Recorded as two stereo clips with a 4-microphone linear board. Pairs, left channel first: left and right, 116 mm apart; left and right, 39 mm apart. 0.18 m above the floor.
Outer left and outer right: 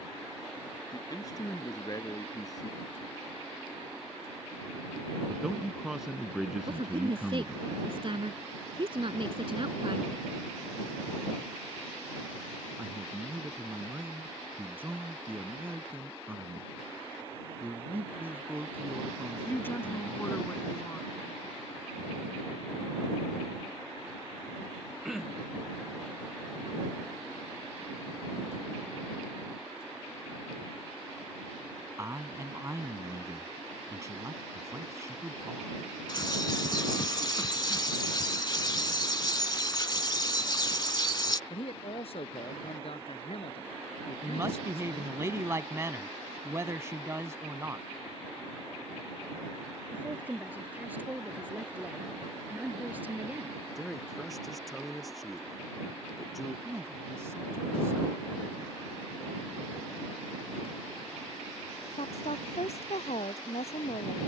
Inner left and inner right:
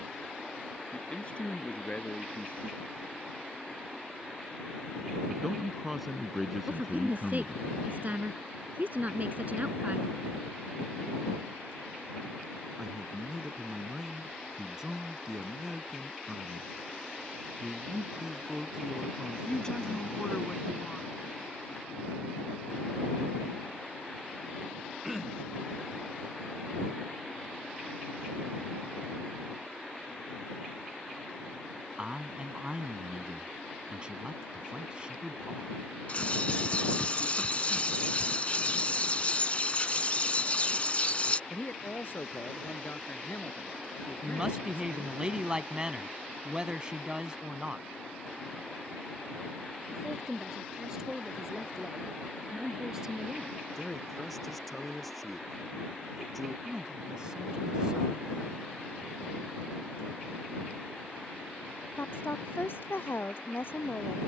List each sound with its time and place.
0.9 s a man speaking: 30° left (ahead or behind)
5.3 s a man speaking: 5° right (ahead or behind)
6.7 s a woman speaking: 45° right (ahead or behind)
12.8 s a man speaking: 15° right (ahead or behind)
19.4 s a woman speaking: 20° left (ahead or behind)
25.0 s throat clearing: centre (ahead or behind)
32.0 s a man speaking: 25° right (ahead or behind)
36.1 s a bird: 40° left (ahead or behind)
41.5 s a man speaking: 60° left (ahead or behind)
44.2 s a woman speaking: 25° right (ahead or behind)
49.9 s a woman speaking: 15° right (ahead or behind)
53.8 s a man speaking: centre (ahead or behind)
56.6 s a woman speaking: 25° right (ahead or behind)
62.0 s a woman speaking: 65° left (ahead or behind)